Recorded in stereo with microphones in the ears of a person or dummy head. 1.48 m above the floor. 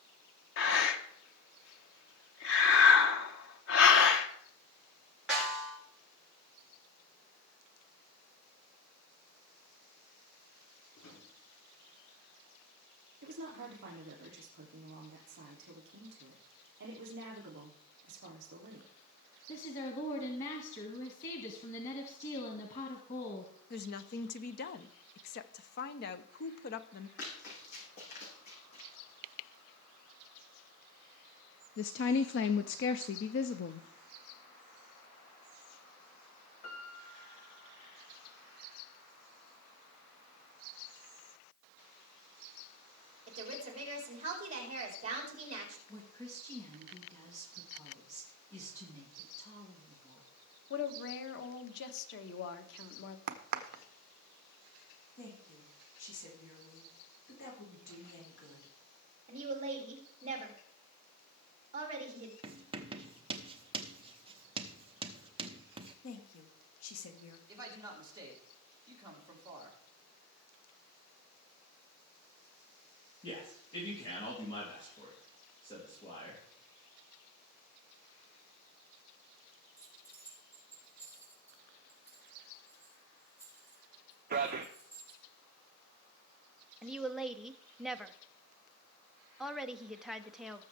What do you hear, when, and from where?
0.6 s breathing: 70° left (ahead or behind), 1.2 m
5.3 s a snare drum: centre (ahead or behind), 7 m
11.0 s a drawer: 80° left, 9 m
13.2 s a woman speaking: 60° right (ahead or behind), 3 m
19.5 s a woman speaking: 35° left (ahead or behind), 1.7 m
23.7 s a woman speaking: 60° left (ahead or behind), 0.8 m
27.2 s running footsteps: 65° left (ahead or behind), 5.5 m; by 28.9 s 50° left (ahead or behind), 4.5 m
31.8 s a woman speaking: 65° left (ahead or behind), 0.6 m
36.6 s a piano: 45° left (ahead or behind), 2.5 m
43.3 s a woman speaking: 35° right (ahead or behind), 4 m
45.9 s a woman speaking: 25° left (ahead or behind), 3 m
50.7 s a woman speaking: 65° left (ahead or behind), 1.3 m
53.3 s a crack: 50° right (ahead or behind), 1.0 m
55.2 s a woman speaking: 70° left (ahead or behind), 3.5 m
59.3 s a woman speaking: 30° right (ahead or behind), 3 m
62.4 s writing: 20° right (ahead or behind), 0.9 m
66.0 s a woman speaking: 85° left, 1.4 m
67.5 s a man speaking: 15° right (ahead or behind), 3.5 m
73.2 s a man speaking: 35° left (ahead or behind), 3 m
79.8 s keys jangling: 20° left (ahead or behind), 5 m
84.3 s a man speaking: 40° right (ahead or behind), 0.7 m
86.8 s a woman speaking: 5° left (ahead or behind), 0.7 m